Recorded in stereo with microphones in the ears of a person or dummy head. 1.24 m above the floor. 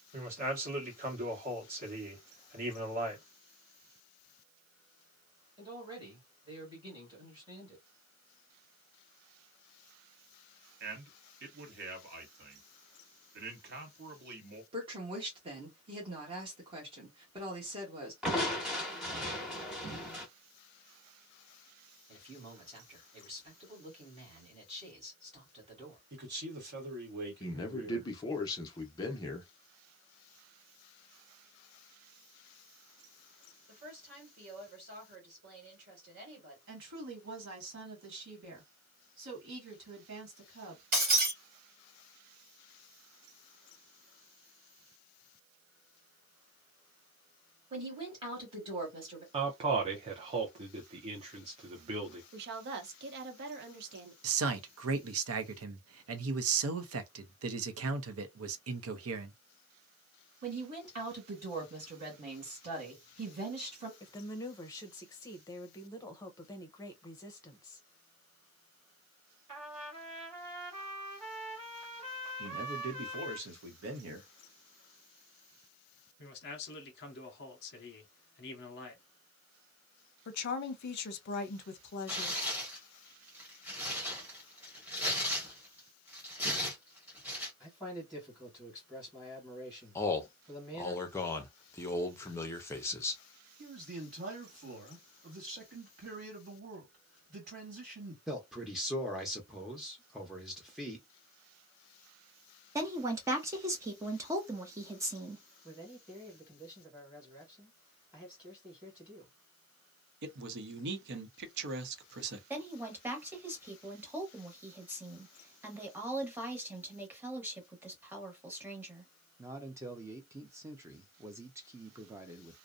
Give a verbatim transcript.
"We must absolutely come to a halt," said he, "and even alight." And already they are beginning to understand it. And it would have, I think, been incomparably more... Bertram wished then he had not asked the question, but all he said was... A few moments after, a respectable-looking man in a chaise stopped at the door. He could see the feathery wake. He never did before since we've been here. The first time Theo ever saw her display an interest in anybody. And truly was I son of the she-bear, so eager to advance the cub. When he went out of the door of Mister Our party had halted at the entrance to the building. We shall thus get at a better understanding. The sight greatly staggered him, and he was so affected that his account of it was incoherent. When he went out of the door of Mister Redmayne's study, he vanished from... If the maneuver should succeed, there would be little hope of any great resistance. He never did before since we've been here. "We must absolutely come to a halt," said he, "and even alight." Her charming features brightened with pleasure. I find it difficult to express my admiration. All, for the manner... all are gone, the old familiar faces. Here's the entire flora of the second period of the world, the transition. Felt pretty sore, I suppose, over his defeat. Then he went back to his people and told them what he had seen. With any theory of the conditions of our resurrection, I have scarcely here to do. It was a unique and picturesque procession. Then he went back to his people and told them what he had seen, and they all advised him to make fellowship with this powerful stranger. Not until the eighteenth century was each key provided with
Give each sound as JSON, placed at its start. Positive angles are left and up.
{"t": 0.1, "sound": "a man speaking", "side_deg": -45, "distance_m": 1.2}
{"t": 5.6, "sound": "a man speaking", "side_deg": -25, "distance_m": 1.4}
{"t": 10.8, "sound": "a man speaking", "side_deg": -55, "distance_m": 1.1}
{"t": 14.7, "sound": "a woman speaking", "side_deg": -30, "distance_m": 1.0}
{"t": 18.2, "sound": "crushing", "side_deg": 0, "distance_m": 0.9}
{"t": 22.1, "sound": "a man speaking", "side_deg": -35, "distance_m": 1.5}
{"t": 26.1, "sound": "a man speaking", "side_deg": -55, "distance_m": 1.2}
{"t": 27.4, "sound": "a man speaking", "side_deg": 25, "distance_m": 0.5}
{"t": 33.7, "sound": "a woman speaking", "side_deg": -55, "distance_m": 1.6}
{"t": 36.7, "sound": "a woman speaking", "side_deg": -65, "distance_m": 1.4}
{"t": 40.9, "sound": "breaking glass", "side_deg": -45, "distance_m": 1.7}
{"t": 47.7, "sound": "a woman speaking", "side_deg": -30, "distance_m": 1.4}
{"t": 49.3, "sound": "a man speaking", "side_deg": -30, "distance_m": 0.5}
{"t": 52.3, "sound": "a woman speaking", "side_deg": -65, "distance_m": 0.7}
{"t": 54.2, "sound": "a man speaking", "side_deg": -75, "distance_m": 0.6}
{"t": 60.4, "sound": "a woman speaking", "side_deg": -55, "distance_m": 1.7}
{"t": 64.0, "sound": "a woman speaking", "side_deg": 20, "distance_m": 0.6}
{"t": 69.5, "sound": "a trumpet", "side_deg": -35, "distance_m": 1.6}
{"t": 72.4, "sound": "a man speaking", "side_deg": -65, "distance_m": 0.9}
{"t": 76.2, "sound": "a man speaking", "side_deg": 50, "distance_m": 0.8}
{"t": 80.2, "sound": "a woman speaking", "side_deg": 60, "distance_m": 0.6}
{"t": 82.1, "sound": "tearing paper", "side_deg": -10, "distance_m": 1.1}
{"t": 87.6, "sound": "a man speaking", "side_deg": -5, "distance_m": 1.3}
{"t": 90.0, "sound": "a man speaking", "side_deg": 15, "distance_m": 0.5}
{"t": 93.6, "sound": "a man speaking", "side_deg": -55, "distance_m": 1.6}
{"t": 98.3, "sound": "a man speaking", "side_deg": 0, "distance_m": 0.6}
{"t": 102.8, "sound": "a woman speaking", "side_deg": -20, "distance_m": 0.5}
{"t": 105.6, "sound": "a man speaking", "side_deg": -5, "distance_m": 1.3}
{"t": 110.2, "sound": "a man speaking", "side_deg": -60, "distance_m": 0.7}
{"t": 112.5, "sound": "a woman speaking", "side_deg": -10, "distance_m": 0.8}
{"t": 119.4, "sound": "a man speaking", "side_deg": -15, "distance_m": 0.5}